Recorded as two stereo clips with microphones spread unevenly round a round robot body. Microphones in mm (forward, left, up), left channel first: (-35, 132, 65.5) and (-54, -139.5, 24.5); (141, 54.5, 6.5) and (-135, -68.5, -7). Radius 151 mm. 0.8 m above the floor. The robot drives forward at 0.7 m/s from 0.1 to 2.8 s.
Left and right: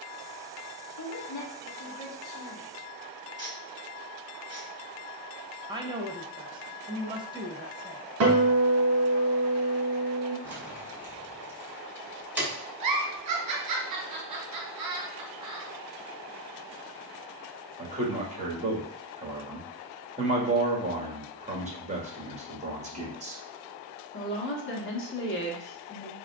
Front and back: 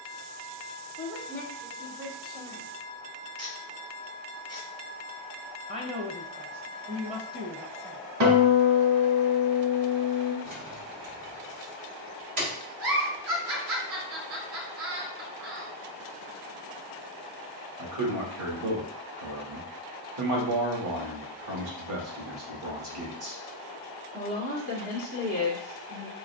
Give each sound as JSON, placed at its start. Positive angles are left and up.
{"t": 1.0, "sound": "a woman speaking", "azimuth_deg": 100, "distance_m": 1.4}
{"t": 3.4, "sound": "ticking", "azimuth_deg": -165, "distance_m": 2.5}
{"t": 5.7, "sound": "a woman speaking", "azimuth_deg": -120, "distance_m": 0.7}
{"t": 8.2, "sound": "a guitar", "azimuth_deg": -125, "distance_m": 2.0}
{"t": 10.4, "sound": "keys jangling", "azimuth_deg": 180, "distance_m": 2.5}
{"t": 12.8, "sound": "a giggle", "azimuth_deg": -115, "distance_m": 1.7}
{"t": 17.8, "sound": "a man speaking", "azimuth_deg": -150, "distance_m": 1.4}
{"t": 24.1, "sound": "a woman speaking", "azimuth_deg": 135, "distance_m": 1.3}